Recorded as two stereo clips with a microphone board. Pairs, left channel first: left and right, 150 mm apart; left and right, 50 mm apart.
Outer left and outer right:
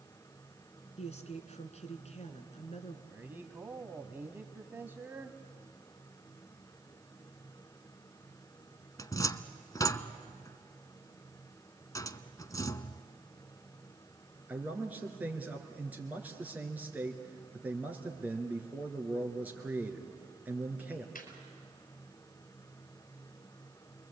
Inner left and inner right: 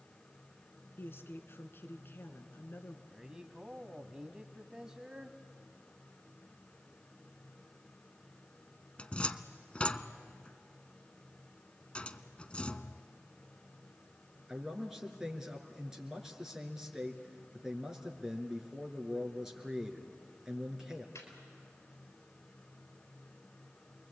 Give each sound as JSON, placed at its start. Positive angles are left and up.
{"t": 1.0, "sound": "a woman speaking", "side_deg": 50, "distance_m": 2.0}
{"t": 3.1, "sound": "a man speaking", "side_deg": -15, "distance_m": 1.2}
{"t": 9.0, "sound": "a cupboard door", "side_deg": 25, "distance_m": 0.7}
{"t": 14.5, "sound": "a man speaking", "side_deg": -10, "distance_m": 3.0}
{"t": 21.1, "sound": "laughter", "side_deg": 70, "distance_m": 4.0}